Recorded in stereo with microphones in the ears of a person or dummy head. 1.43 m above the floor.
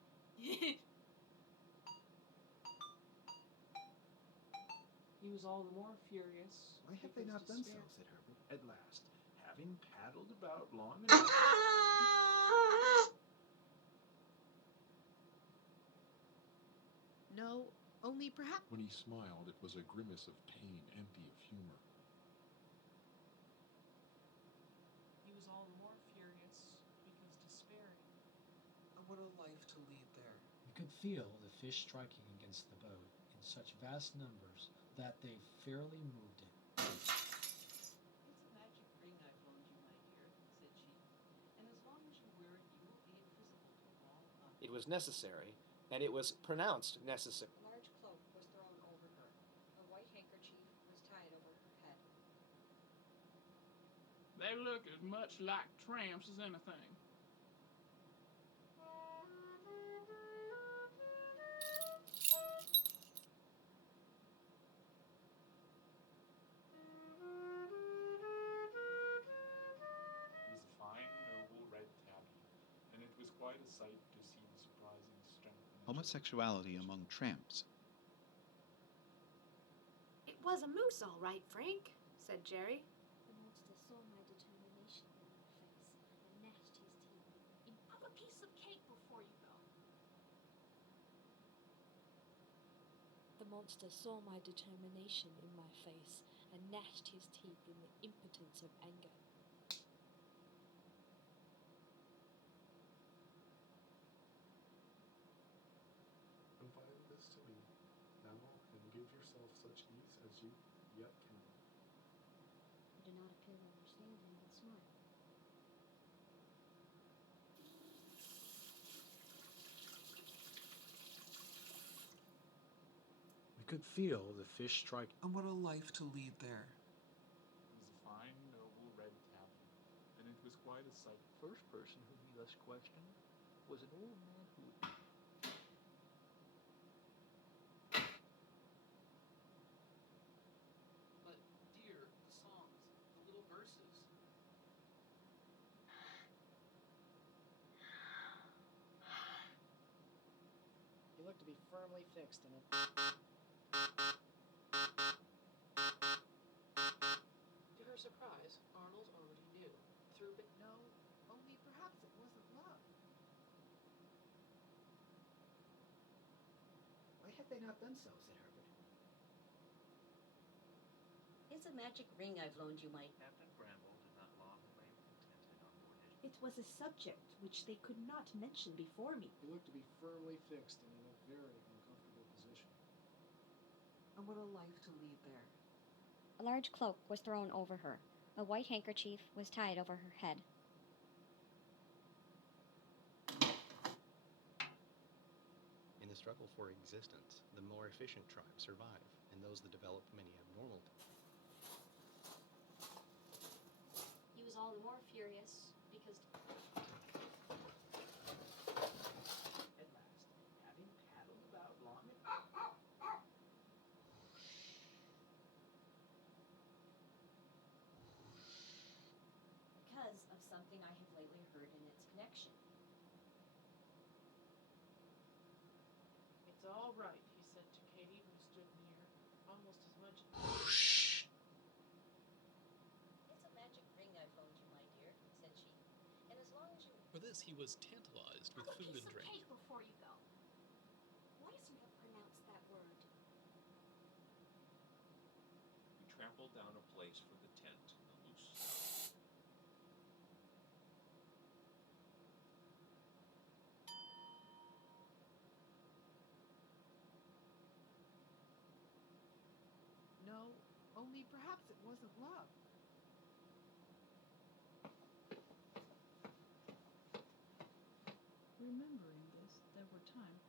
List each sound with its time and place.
0.4 s a giggle: 60° left (ahead or behind), 1.5 m
1.9 s a ringtone: 55° left (ahead or behind), 3.5 m
5.2 s a woman speaking: 20° left (ahead or behind), 2 m
6.8 s a man speaking: 70° left (ahead or behind), 0.9 m
8.5 s a man speaking: 30° left (ahead or behind), 2.5 m
11.1 s a scream: 55° right (ahead or behind), 1.6 m
17.3 s a woman speaking: 65° left (ahead or behind), 0.7 m
18.7 s a man speaking: 30° left (ahead or behind), 1.5 m
25.2 s a woman speaking: 55° right (ahead or behind), 2.0 m
29.0 s a woman speaking: 50° right (ahead or behind), 1.9 m
30.6 s a man speaking: 20° left (ahead or behind), 1.3 m
36.8 s breaking glass: 50° right (ahead or behind), 1.7 m
38.2 s a woman speaking: 10° left (ahead or behind), 3.5 m
44.6 s a man speaking: 20° right (ahead or behind), 0.5 m
47.6 s a woman speaking: 45° left (ahead or behind), 3 m
54.4 s a woman speaking: 60° left (ahead or behind), 1.0 m
58.8 s a flute: 30° left (ahead or behind), 5 m
61.6 s keys jangling: 40° right (ahead or behind), 0.6 m
66.7 s a flute: 45° left (ahead or behind), 4.5 m
70.5 s a man speaking: 45° left (ahead or behind), 5.5 m
75.9 s a man speaking: 60° left (ahead or behind), 0.5 m
80.3 s a woman speaking: 70° right (ahead or behind), 0.9 m
83.3 s a woman speaking: 30° left (ahead or behind), 3 m
87.9 s a woman speaking: 65° left (ahead or behind), 2.5 m
93.4 s a woman speaking: 25° right (ahead or behind), 0.6 m
99.7 s a finger snap: 20° left (ahead or behind), 1.0 m
106.6 s a man speaking: 20° left (ahead or behind), 5 m
113.0 s a woman speaking: 25° left (ahead or behind), 1.8 m
117.5 s a running tap: 25° right (ahead or behind), 1.4 m
123.6 s a man speaking: 10° left (ahead or behind), 0.5 m
125.2 s a woman speaking: 70° right (ahead or behind), 1.2 m
127.7 s a man speaking: 75° left (ahead or behind), 1.4 m
131.3 s a man speaking: 20° left (ahead or behind), 0.9 m
134.8 s a door slam: 40° left (ahead or behind), 1.9 m
141.2 s a man speaking: 40° left (ahead or behind), 5 m
145.9 s breathing: 60° left (ahead or behind), 1.1 m
151.2 s a man speaking: 5° right (ahead or behind), 1.1 m
152.7 s an alarm: 15° right (ahead or behind), 1.5 m
157.8 s a woman speaking: 35° left (ahead or behind), 6 m
160.5 s a woman speaking: 35° left (ahead or behind), 2.5 m
167.2 s a man speaking: 10° right (ahead or behind), 2 m
171.5 s a woman speaking: 10° left (ahead or behind), 3 m
173.2 s a man speaking: 20° left (ahead or behind), 3 m
176.2 s a woman speaking: 30° left (ahead or behind), 1.2 m
179.4 s a man speaking: centre (ahead or behind), 3 m
184.2 s a woman speaking: centre (ahead or behind), 1.7 m
186.4 s a woman speaking: 30° left (ahead or behind), 0.5 m
193.3 s a door slam: 65° right (ahead or behind), 1.2 m
194.6 s a snare drum: 60° left (ahead or behind), 1.8 m
196.0 s a man speaking: 50° right (ahead or behind), 0.5 m
201.0 s footsteps: 35° left (ahead or behind), 3.5 m; by 204.2 s 25° right (ahead or behind), 2 m
204.3 s a woman speaking: 50° left (ahead or behind), 5.5 m
206.3 s running footsteps: 30° left (ahead or behind), 2.5 m; by 209.7 s 50° left (ahead or behind), 2 m
209.8 s a man speaking: 20° left (ahead or behind), 3.5 m
212.2 s a dog barking: 35° left (ahead or behind), 5.5 m
214.0 s a whoosh: 40° left (ahead or behind), 6 m
219.8 s a woman speaking: 55° left (ahead or behind), 3.5 m
226.5 s a woman speaking: 40° left (ahead or behind), 3 m
230.3 s a whoosh: 45° left (ahead or behind), 1.3 m
233.3 s a woman speaking: 30° left (ahead or behind), 6 m
237.1 s a man speaking: 40° right (ahead or behind), 0.5 m
238.6 s a woman speaking: 20° left (ahead or behind), 3 m
241.4 s a woman speaking: 50° left (ahead or behind), 3 m
246.0 s a man speaking: 35° left (ahead or behind), 2.5 m
248.5 s a hiss: 5° left (ahead or behind), 3 m
253.9 s a clink: 25° left (ahead or behind), 4.5 m
260.2 s a woman speaking: 30° left (ahead or behind), 0.8 m
264.8 s running footsteps: 25° left (ahead or behind), 3 m; by 268.2 s 45° left (ahead or behind), 5.5 m
268.6 s a woman speaking: 70° left (ahead or behind), 1.1 m